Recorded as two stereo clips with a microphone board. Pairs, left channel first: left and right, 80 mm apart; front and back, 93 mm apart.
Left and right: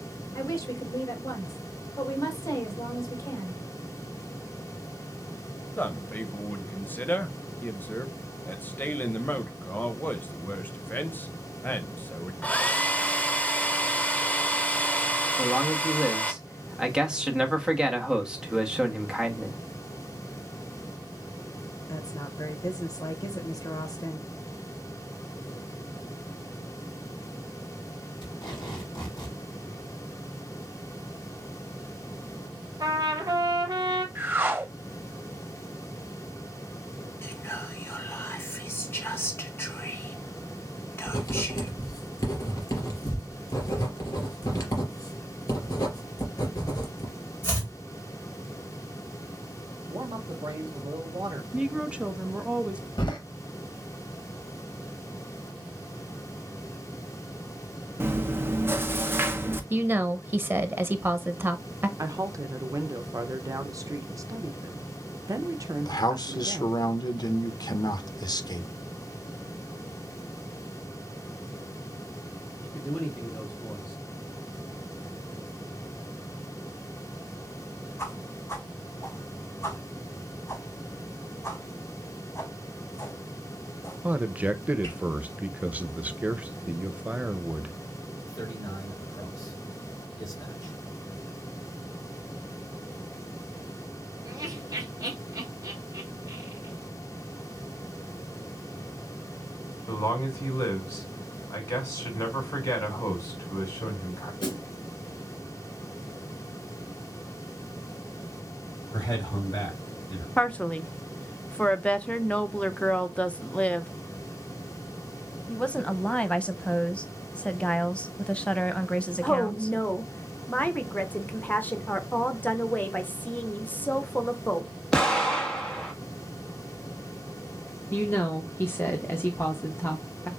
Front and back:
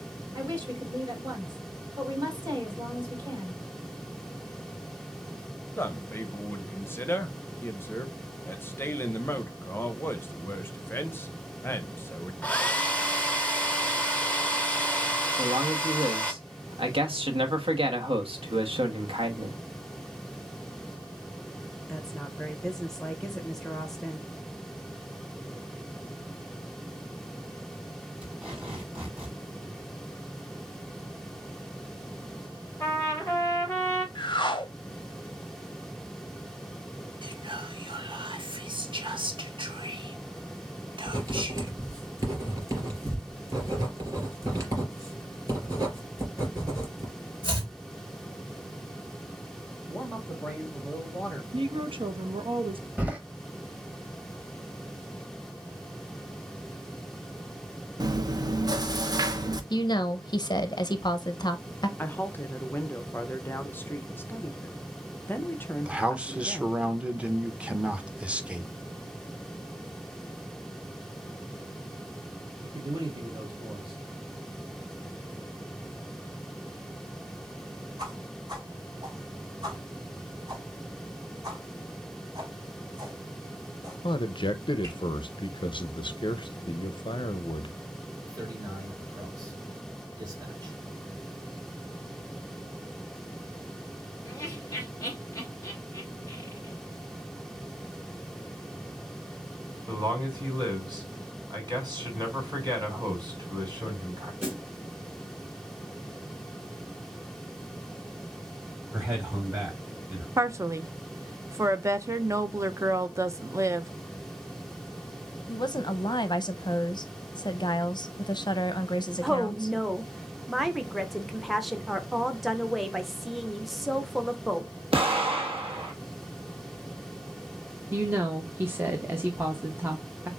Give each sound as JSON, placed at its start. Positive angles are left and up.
{"t": 0.3, "sound": "a woman speaking", "azimuth_deg": 135, "distance_m": 3.5}
{"t": 5.8, "sound": "a man speaking", "azimuth_deg": 45, "distance_m": 0.7}
{"t": 12.4, "sound": "a hair dryer", "azimuth_deg": 50, "distance_m": 0.7}
{"t": 15.3, "sound": "a man speaking", "azimuth_deg": -170, "distance_m": 1.1}
{"t": 21.9, "sound": "a woman speaking", "azimuth_deg": 85, "distance_m": 0.7}
{"t": 28.2, "sound": "tape being pulled", "azimuth_deg": 105, "distance_m": 3.5}
{"t": 32.8, "sound": "a trumpet", "azimuth_deg": -65, "distance_m": 2.5}
{"t": 34.1, "sound": "a whoosh", "azimuth_deg": -25, "distance_m": 0.7}
{"t": 37.2, "sound": "whispering", "azimuth_deg": 150, "distance_m": 1.3}
{"t": 41.0, "sound": "writing", "azimuth_deg": 130, "distance_m": 3.0}
{"t": 47.4, "sound": "chopping", "azimuth_deg": 150, "distance_m": 2.5}
{"t": 49.9, "sound": "a man speaking", "azimuth_deg": -80, "distance_m": 1.7}
{"t": 51.5, "sound": "a woman speaking", "azimuth_deg": -165, "distance_m": 0.9}
{"t": 53.0, "sound": "a door slam", "azimuth_deg": 105, "distance_m": 1.2}
{"t": 58.0, "sound": "chewing", "azimuth_deg": -145, "distance_m": 0.6}
{"t": 59.7, "sound": "a woman speaking", "azimuth_deg": -30, "distance_m": 0.7}
{"t": 62.0, "sound": "a woman speaking", "azimuth_deg": -60, "distance_m": 0.7}
{"t": 65.8, "sound": "a man speaking", "azimuth_deg": 105, "distance_m": 0.6}
{"t": 72.6, "sound": "a man speaking", "azimuth_deg": 155, "distance_m": 1.1}
{"t": 78.0, "sound": "a whoosh", "azimuth_deg": 145, "distance_m": 2.0}
{"t": 84.0, "sound": "a man speaking", "azimuth_deg": -20, "distance_m": 0.6}
{"t": 88.3, "sound": "a man speaking", "azimuth_deg": 140, "distance_m": 3.5}
{"t": 94.2, "sound": "laughter", "azimuth_deg": -55, "distance_m": 2.5}
{"t": 99.9, "sound": "a man speaking", "azimuth_deg": 140, "distance_m": 3.5}
{"t": 104.4, "sound": "a snare drum", "azimuth_deg": 110, "distance_m": 3.0}
{"t": 108.9, "sound": "a man speaking", "azimuth_deg": 115, "distance_m": 4.0}
{"t": 110.4, "sound": "a woman speaking", "azimuth_deg": 155, "distance_m": 0.5}
{"t": 115.5, "sound": "a woman speaking", "azimuth_deg": 20, "distance_m": 0.6}
{"t": 119.2, "sound": "a woman speaking", "azimuth_deg": 90, "distance_m": 0.7}
{"t": 124.9, "sound": "an explosion", "azimuth_deg": 170, "distance_m": 1.2}
{"t": 127.9, "sound": "a woman speaking", "azimuth_deg": 130, "distance_m": 0.7}